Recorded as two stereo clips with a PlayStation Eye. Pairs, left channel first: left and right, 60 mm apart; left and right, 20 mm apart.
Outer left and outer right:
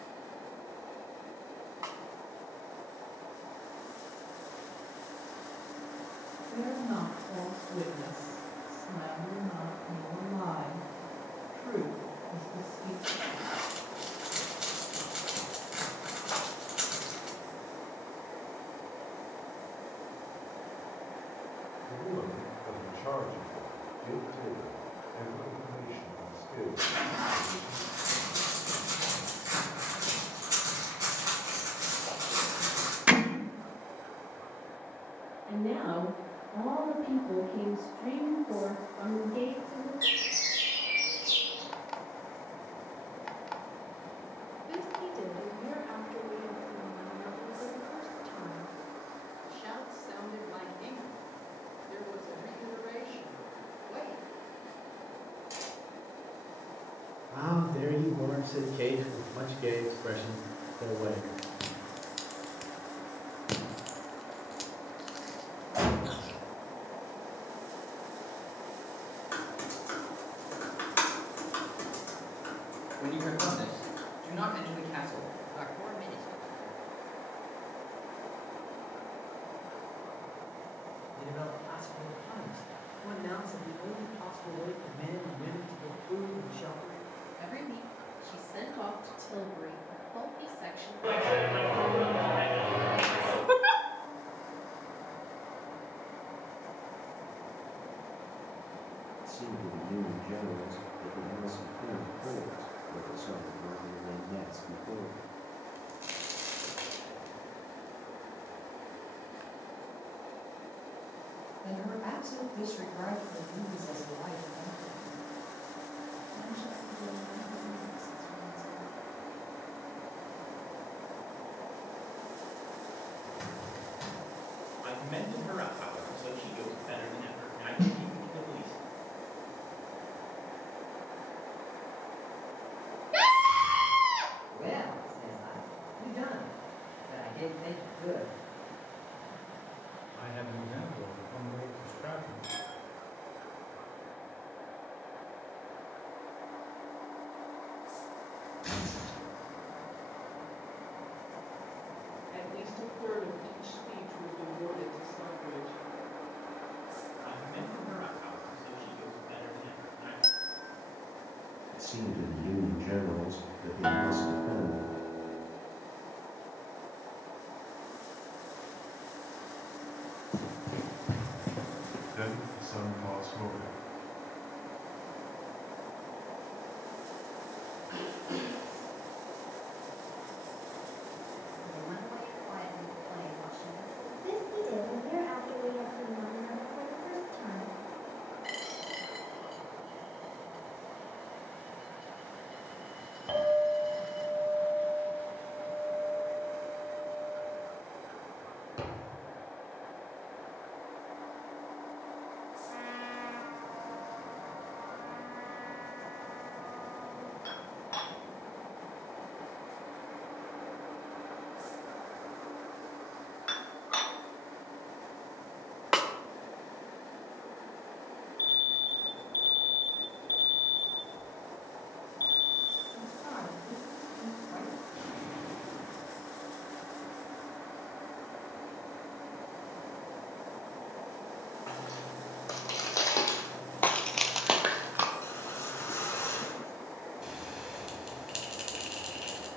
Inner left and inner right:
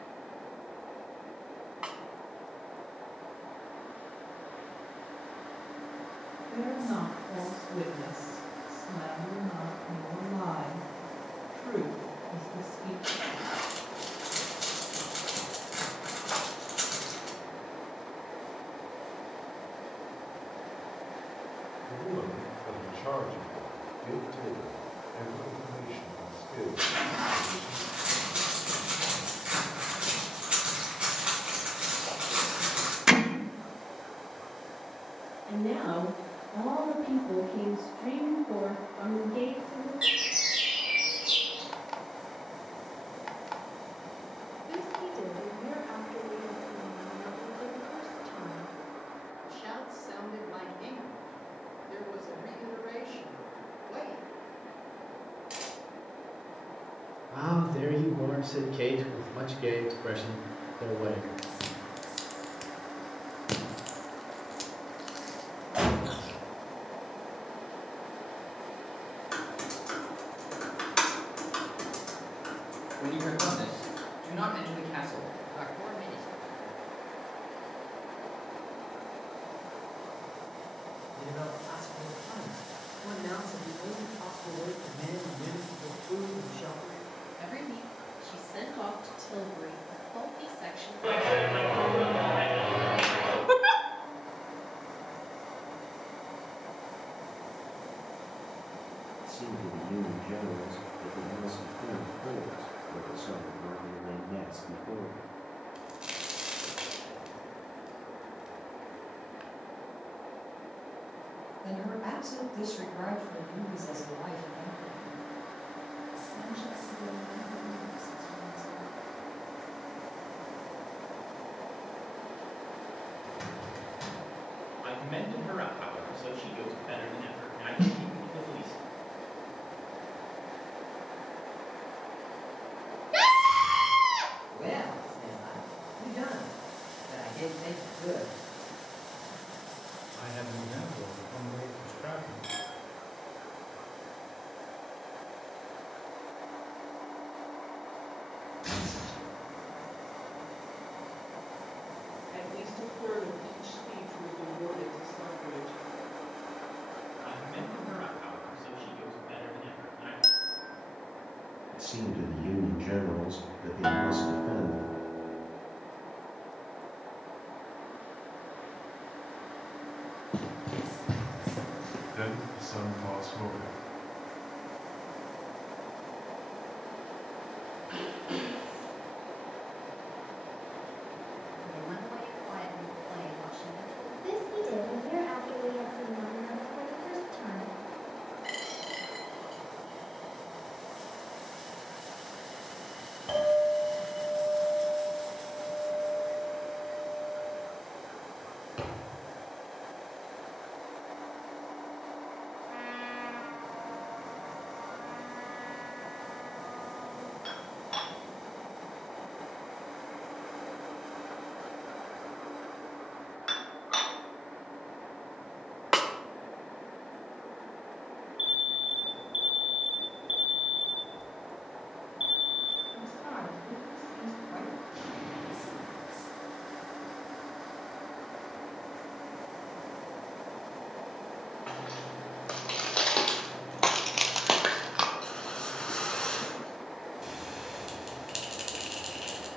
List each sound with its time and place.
1.8 s a snare drum: 60° right (ahead or behind), 0.6 m
6.5 s a woman speaking: 45° right (ahead or behind), 2 m
13.0 s a zipper: 10° right (ahead or behind), 1.2 m
16.3 s a clap: 65° left (ahead or behind), 1.7 m
21.9 s a man speaking: 50° left (ahead or behind), 1.2 m
26.8 s a zipper: 75° right (ahead or behind), 3 m
33.1 s hammering: 20° right (ahead or behind), 0.6 m
35.5 s a woman speaking: 35° right (ahead or behind), 2 m
40.0 s a bird: 65° right (ahead or behind), 3 m
41.7 s an alarm clock: 10° left (ahead or behind), 0.6 m
44.7 s a woman speaking: 10° right (ahead or behind), 1.0 m
49.4 s a woman speaking: 10° right (ahead or behind), 1.4 m
55.5 s a camera shutter: 65° right (ahead or behind), 2.0 m
57.3 s a man speaking: 40° right (ahead or behind), 1.0 m
61.4 s chewing: centre (ahead or behind), 0.6 m
65.7 s a gunshot: 70° right (ahead or behind), 3 m
69.3 s typing on a keyboard: 35° left (ahead or behind), 1.9 m
73.0 s a man speaking: 15° right (ahead or behind), 2 m
75.5 s a man speaking: 5° left (ahead or behind), 0.9 m
81.2 s a man speaking: 20° left (ahead or behind), 1.1 m
87.4 s a woman speaking: 35° right (ahead or behind), 2 m
91.0 s a clap: 45° right (ahead or behind), 1.6 m
93.5 s a giggle: 30° right (ahead or behind), 0.5 m
99.2 s a man speaking: 60° right (ahead or behind), 3 m
105.8 s a crack: 45° right (ahead or behind), 0.8 m
111.6 s a woman speaking: 20° left (ahead or behind), 3 m
116.3 s a woman speaking: 65° right (ahead or behind), 2.5 m
123.2 s a zipper: 5° right (ahead or behind), 1.7 m
124.8 s a man speaking: 25° right (ahead or behind), 1.8 m
127.8 s a snare drum: 75° right (ahead or behind), 1.8 m
133.1 s a scream: 25° right (ahead or behind), 1.0 m
134.5 s a man speaking: 45° right (ahead or behind), 3 m
140.2 s a man speaking: 30° left (ahead or behind), 1.2 m
142.4 s a clink: 55° left (ahead or behind), 1.2 m
148.6 s tearing paper: 5° left (ahead or behind), 2.5 m
152.3 s a woman speaking: 15° left (ahead or behind), 2.5 m
157.2 s a man speaking: 75° right (ahead or behind), 3 m
160.2 s a bell: 20° right (ahead or behind), 0.7 m
161.7 s a man speaking: 65° right (ahead or behind), 2.5 m
163.8 s a guitar: 15° right (ahead or behind), 0.7 m
170.3 s running footsteps: 60° left (ahead or behind), 0.7 m; by 172.0 s 30° left (ahead or behind), 1.4 m
172.1 s a man speaking: 25° right (ahead or behind), 3 m
177.9 s throat clearing: 60° right (ahead or behind), 0.9 m
181.6 s a woman speaking: 60° right (ahead or behind), 2 m
184.2 s a woman speaking: 40° right (ahead or behind), 1.5 m
188.4 s a dropped coin: 5° right (ahead or behind), 1.2 m
193.3 s a clink: 20° right (ahead or behind), 2 m
198.8 s a thud: 80° right, 2.5 m
202.7 s a trumpet: 45° right (ahead or behind), 3 m
207.4 s dishes clattering: 45° left (ahead or behind), 2 m
213.5 s dishes clattering: 20° left (ahead or behind), 1.4 m
215.9 s a snare drum: 10° right (ahead or behind), 0.6 m
218.4 s an alarm: 40° right (ahead or behind), 0.7 m
222.9 s a woman speaking: 35° left (ahead or behind), 1.8 m
224.8 s an explosion: 20° right (ahead or behind), 2 m
231.7 s footsteps: 80° left, 1.8 m; by 235.1 s 40° right (ahead or behind), 0.9 m
235.2 s a whoosh: 45° left (ahead or behind), 0.7 m
237.2 s a bell: 10° right (ahead or behind), 1.1 m